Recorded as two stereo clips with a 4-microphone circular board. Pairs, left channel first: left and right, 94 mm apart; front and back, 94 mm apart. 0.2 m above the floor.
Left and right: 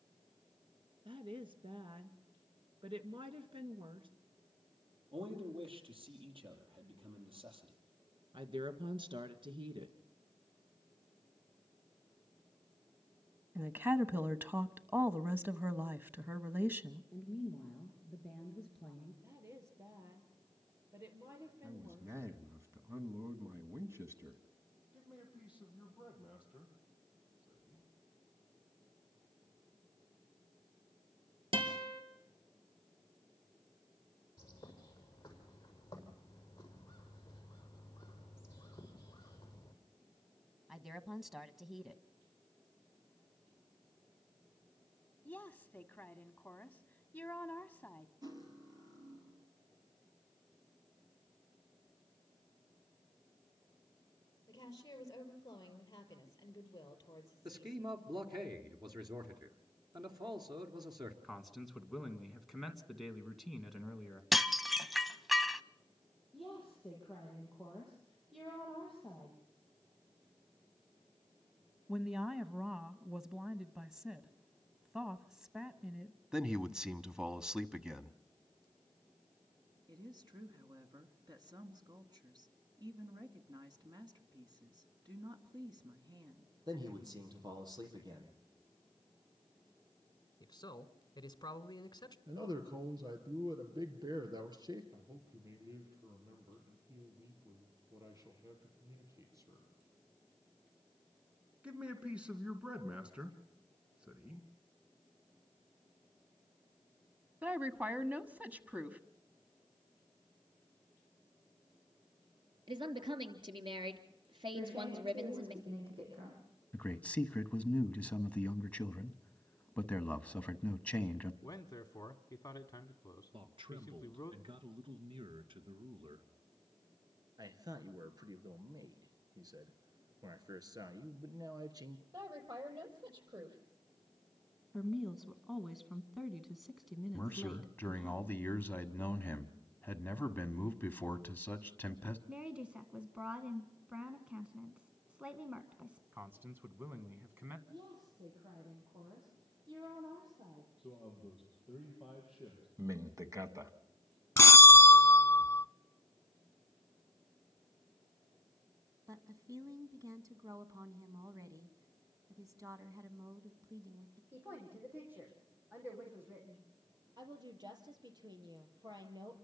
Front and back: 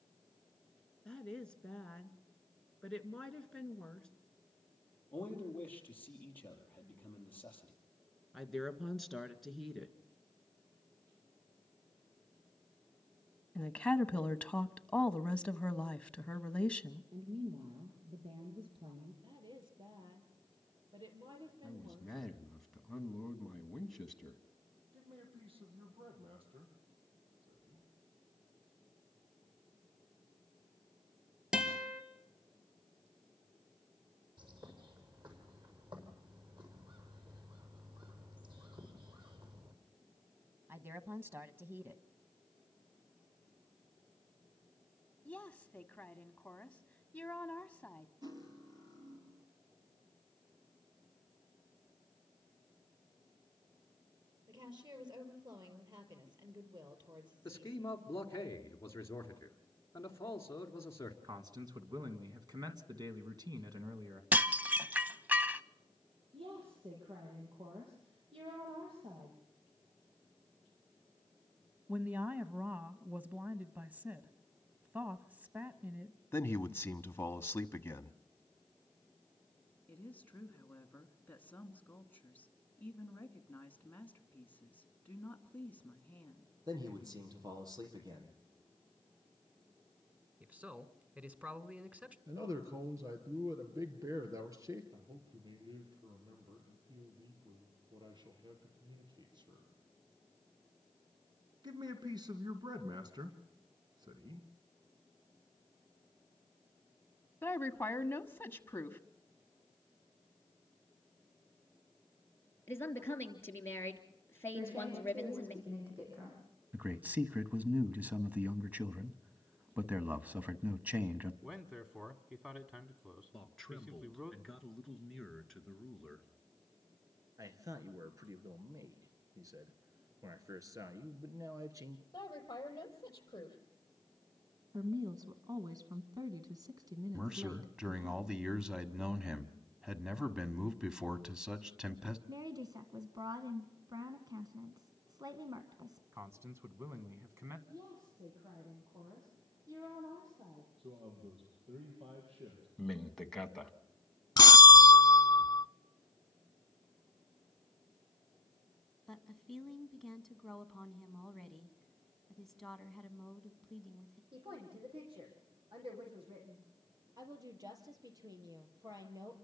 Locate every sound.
1.1 s a woman speaking: 80° right, 2.5 m
5.1 s a man speaking: 70° right, 6.5 m
8.3 s a woman speaking: 90° right, 2 m
13.6 s a woman speaking: 60° right, 1.0 m
17.1 s a woman speaking: 175° left, 4 m
19.2 s a woman speaking: 150° right, 4.5 m
21.6 s a man speaking: 85° right, 1.6 m
24.9 s a man speaking: 165° right, 6 m
31.5 s a guitar: 100° right, 4 m
34.4 s a bird: 140° left, 5.5 m
40.7 s a woman speaking: 170° right, 1.2 m
45.2 s a woman speaking: 50° left, 1.1 m
48.2 s cutlery clinking: 135° right, 3 m
54.5 s a woman speaking: 140° left, 5 m
57.5 s a man speaking: 55° right, 3 m
61.2 s a man speaking: straight behind, 2.5 m
64.3 s dishes clattering: 175° right, 0.6 m
66.3 s a woman speaking: straight behind, 7 m
71.9 s a woman speaking: 160° right, 1.1 m
76.3 s a man speaking: 15° right, 1.1 m
79.9 s a woman speaking: 65° right, 2.5 m
86.7 s a man speaking: 135° right, 6 m
90.4 s a man speaking: 110° left, 1.6 m
92.3 s a man speaking: 130° right, 4 m
94.9 s a man speaking: 145° right, 5.5 m
101.6 s a man speaking: 165° right, 2.5 m
107.4 s a woman speaking: 35° right, 1.3 m
112.7 s a woman speaking: 60° right, 3 m
114.5 s a woman speaking: 110° right, 8.5 m
116.7 s a man speaking: 140° left, 1.1 m
121.4 s a man speaking: 105° left, 1.2 m
123.3 s a man speaking: 85° right, 2 m
127.4 s a man speaking: 130° right, 2.5 m
132.1 s a woman speaking: 50° right, 5.5 m
134.7 s a woman speaking: 175° right, 1.6 m
137.1 s a man speaking: 115° left, 1.4 m
142.3 s a woman speaking: 165° right, 1.5 m
146.1 s a man speaking: 140° right, 1.5 m
147.7 s a woman speaking: 130° right, 7 m
150.8 s a man speaking: 175° right, 6 m
152.8 s a man speaking: 80° right, 1.7 m
154.4 s a bell: 35° left, 0.6 m
159.1 s a woman speaking: 85° right, 1.9 m
164.3 s a woman speaking: 160° right, 9.5 m
167.2 s a woman speaking: 130° right, 4.5 m